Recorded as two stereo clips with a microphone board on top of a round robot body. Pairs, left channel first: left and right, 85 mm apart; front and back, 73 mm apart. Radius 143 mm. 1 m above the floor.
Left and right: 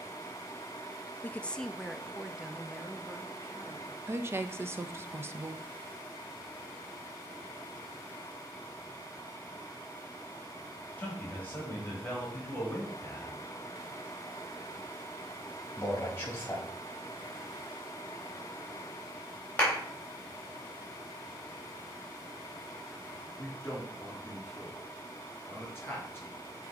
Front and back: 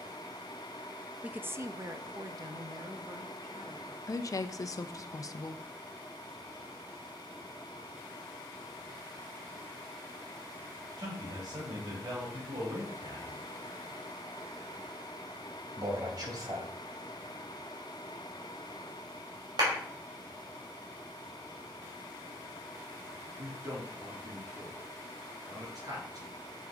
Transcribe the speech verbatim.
We could see where it poured down in there over. Poach eggs as soft as possible. Chunky has suddenly developed into a real cat. Borrachuza. We don't want to be killed. Not attacked.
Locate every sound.
1.2 s a woman speaking: 130° left, 0.6 m; by 4.0 s 155° right, 1.9 m
4.1 s a woman speaking: 30° right, 0.6 m
11.0 s a man speaking: 160° left, 2.5 m
15.8 s a man speaking: 160° left, 2.5 m
19.6 s a clap: 165° left, 3 m
23.4 s a man speaking: 155° left, 3.5 m